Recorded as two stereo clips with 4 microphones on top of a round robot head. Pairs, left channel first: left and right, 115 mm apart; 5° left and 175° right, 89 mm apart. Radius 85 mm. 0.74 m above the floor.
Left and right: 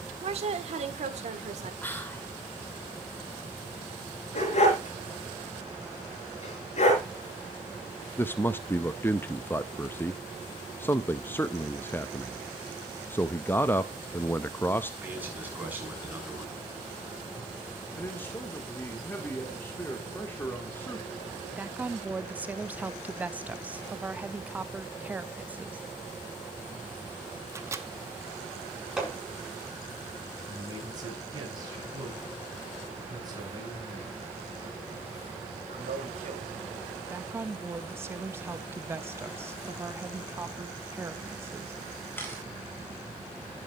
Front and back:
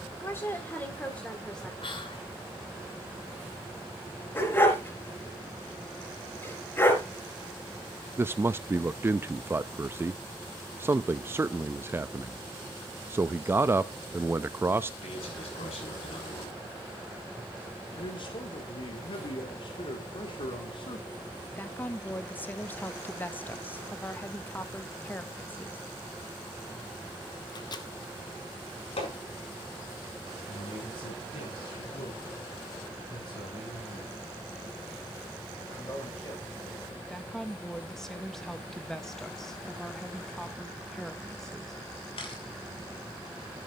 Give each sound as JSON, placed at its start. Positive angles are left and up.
{"t": 0.2, "sound": "a woman speaking", "azimuth_deg": -65, "distance_m": 2.0}
{"t": 1.8, "sound": "whispering", "azimuth_deg": 20, "distance_m": 3.5}
{"t": 4.3, "sound": "a dog barking", "azimuth_deg": 70, "distance_m": 6.0}
{"t": 8.2, "sound": "a man speaking", "azimuth_deg": 145, "distance_m": 0.5}
{"t": 15.0, "sound": "a man speaking", "azimuth_deg": -15, "distance_m": 6.5}
{"t": 17.9, "sound": "a man speaking", "azimuth_deg": 20, "distance_m": 2.5}
{"t": 21.6, "sound": "a woman speaking", "azimuth_deg": -35, "distance_m": 0.8}
{"t": 27.5, "sound": "a microwave", "azimuth_deg": -30, "distance_m": 1.2}
{"t": 29.0, "sound": "hammering", "azimuth_deg": -5, "distance_m": 7.0}
{"t": 30.5, "sound": "a man speaking", "azimuth_deg": -35, "distance_m": 8.0}
{"t": 35.7, "sound": "a man speaking", "azimuth_deg": -55, "distance_m": 8.0}
{"t": 37.1, "sound": "a woman speaking", "azimuth_deg": -75, "distance_m": 1.0}
{"t": 42.2, "sound": "a camera shutter", "azimuth_deg": 20, "distance_m": 4.0}